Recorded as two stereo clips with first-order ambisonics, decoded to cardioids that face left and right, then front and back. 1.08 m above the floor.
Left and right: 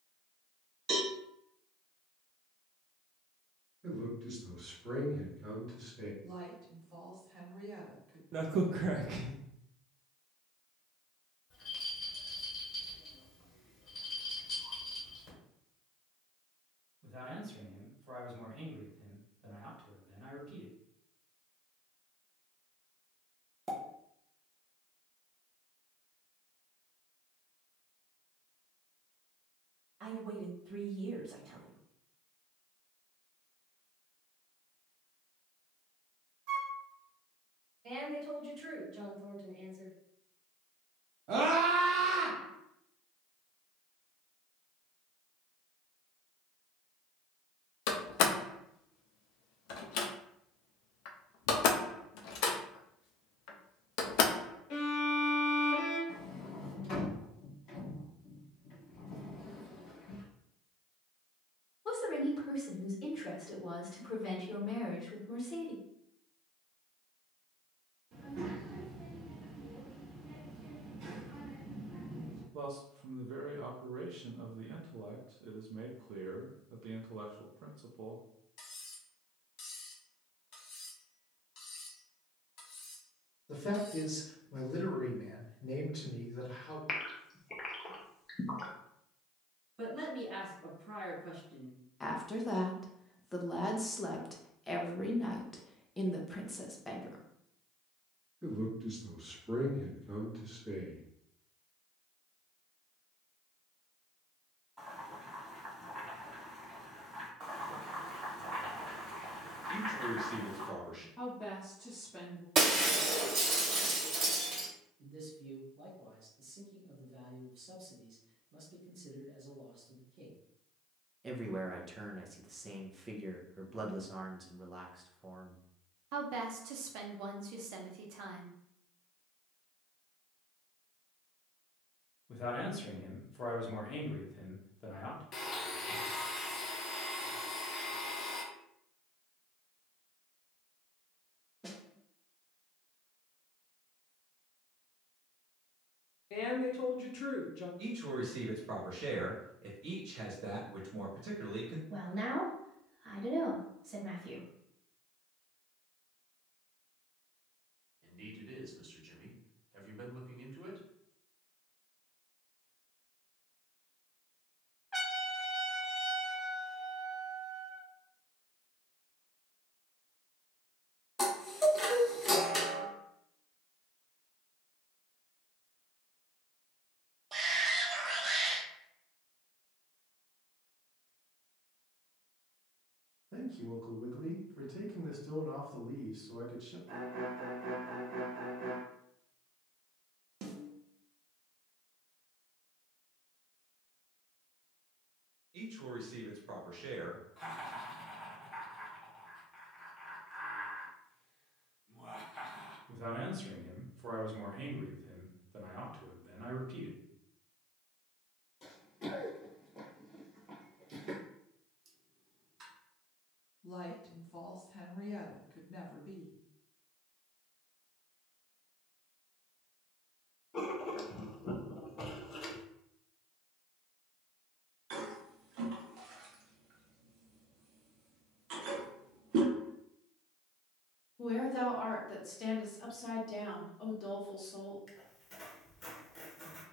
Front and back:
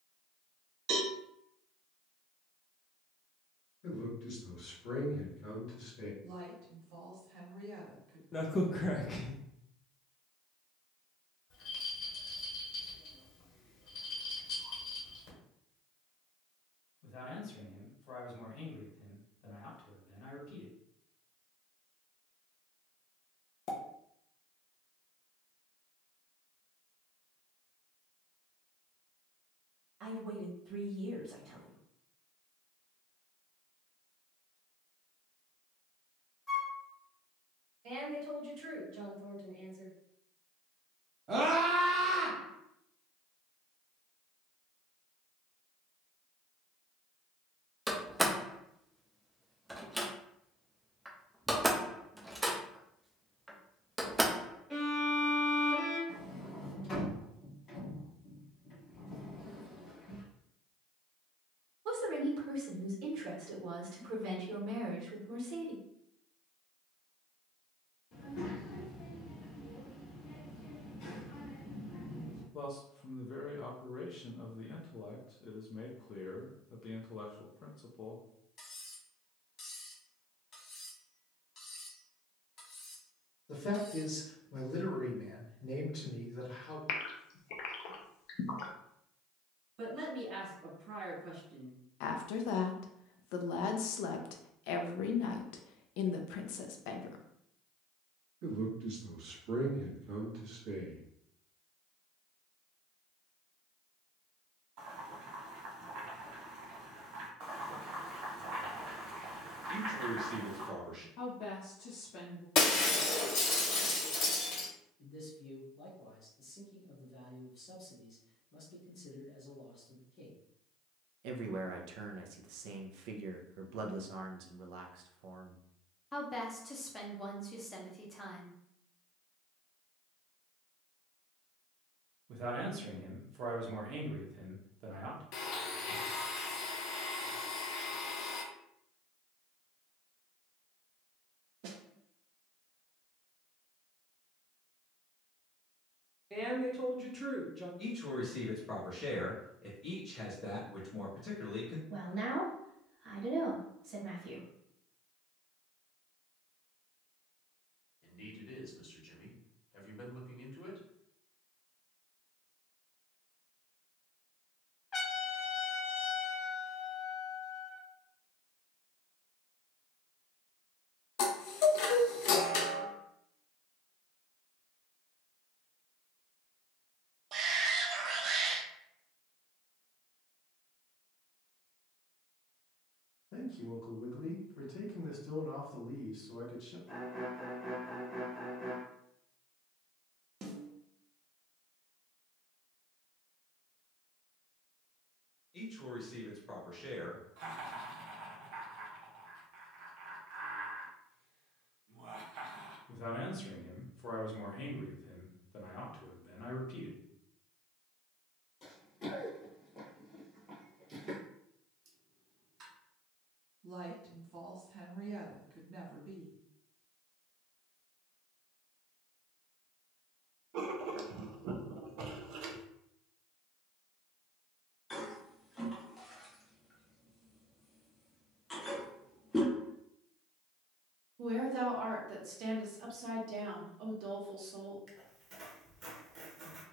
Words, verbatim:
It looked as though spring had come to stay. Knuckle crack. Without answering him, for I was more angry with him than I ought to have been, I repeated, Ah! Thus, from the very operation of the intellect, it is made clear that the intellectual principle The fact is, my literary man named to me that how After that, the lad slept every night in the princess' bedroom. it looked as though spring had come to stay. Each will receive its proper share. How best to spend In this view, likewise, the sinking of the value of subsidies must be considered as a loss to the king. Everywhere I turn, I see the same figure, her bloodless arms and relaxed form. How best to spend one's Yosemite time. Without answering him, for I was more angry with him than I ought to. And they told you true, John. Each will receive its proper share, if each has that which more particularly con- Well now, I don't know, said Matthew. Indeed it is, Mister Jimmy. Have you been looking into it? Thank you, Uncle Wiggily, for taking the stone off the leaves so I could show. Each will receive its proper share. Without answering him, for I was more angry with him than I ought to have been, I repeated, Light and false Henrietta could never be. Where thou art that standest upside down, O doleful soul,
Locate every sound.
0.9 s a cowbell: 145° right, 1.7 m
3.8 s a man speaking: 30° right, 1.4 m
6.2 s a woman speaking: 150° right, 1.6 m
8.3 s a crack: 65° right, 0.5 m
11.5 s a rattle: 25° left, 1.4 m
17.0 s a man speaking: 35° right, 1.5 m
23.7 s a pop: 25° right, 0.7 m
30.0 s a woman speaking: 140° right, 0.9 m
36.5 s a flute: 80° right, 1.0 m
37.8 s a woman speaking: 145° right, 1.6 m
41.3 s a scream: 125° right, 1.2 m
47.9 s a door slam: 95° left, 0.5 m
54.7 s a violin: 90° left, 1.0 m
56.1 s a sliding door: 55° left, 1.2 m
61.9 s a woman speaking: 155° left, 1.3 m
68.1 s a child speaking: 40° right, 1.3 m
72.5 s a man speaking: 55° right, 0.5 m
78.6 s cutlery clinking: 60° left, 1.1 m
83.5 s a man speaking: 40° left, 1.1 m
86.9 s a gasp: 15° left, 0.6 m
89.8 s a man speaking: 150° right, 1.7 m
92.0 s a woman speaking: 10° left, 0.6 m
98.4 s a man speaking: 175° right, 1.4 m
104.8 s boiling: 175° right, 1.4 m
107.4 s boiling: 150° right, 1.7 m
109.7 s a man speaking: 155° right, 0.7 m
111.2 s a woman speaking: 5° right, 0.8 m
112.5 s breaking glass: 35° right, 1.5 m
115.0 s a man speaking: 50° right, 1.5 m
121.2 s a man speaking: 165° right, 0.6 m
126.1 s a woman speaking: 80° right, 0.7 m
132.3 s a man speaking: 145° left, 1.0 m
135.3 s a blender: 30° left, 0.6 m
141.6 s a snare drum: 175° right, 0.5 m
146.3 s a woman speaking: 100° left, 0.7 m
147.8 s a man speaking: 75° right, 1.1 m
151.9 s a woman speaking: 145° right, 1.6 m
158.0 s a man speaking: 45° right, 1.3 m
164.9 s a trumpet: 10° right, 0.6 m
171.2 s a chime: 5° left, 0.7 m
177.3 s a shout: 150° right, 0.6 m
183.3 s a man speaking: 30° right, 1.6 m
186.9 s a violin: 90° right, 1.0 m
190.4 s a snare drum: 130° right, 0.8 m
195.5 s a man speaking: 75° right, 1.0 m
197.4 s laughter: 170° left, 1.2 m
202.9 s a man speaking: 40° right, 1.1 m
208.6 s running footsteps: 45° left, 1.3 m; by 211.2 s 125° right, 1.3 m
211.8 s a pop: 135° right, 1.7 m
213.6 s a woman speaking: 150° left, 1.7 m
220.5 s writing: 150° left, 0.5 m
224.9 s a toilet flushing: 85° right, 0.7 m
231.2 s a woman speaking: 150° left, 1.1 m
234.9 s a squeak: 170° left, 0.8 m